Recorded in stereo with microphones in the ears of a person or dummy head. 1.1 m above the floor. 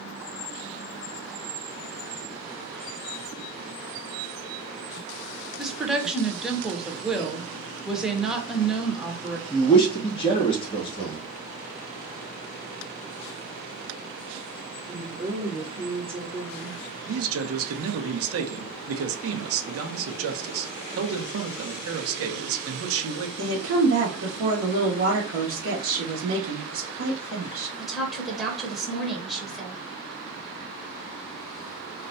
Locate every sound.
5.6 s a woman speaking: centre (ahead or behind), 0.6 m
9.5 s a man speaking: 30° left (ahead or behind), 0.9 m
14.9 s a woman speaking: 25° right (ahead or behind), 0.7 m
17.1 s a man speaking: 75° right (ahead or behind), 0.6 m
23.4 s a woman speaking: 75° right (ahead or behind), 0.8 m
27.8 s a woman speaking: 5° left (ahead or behind), 0.7 m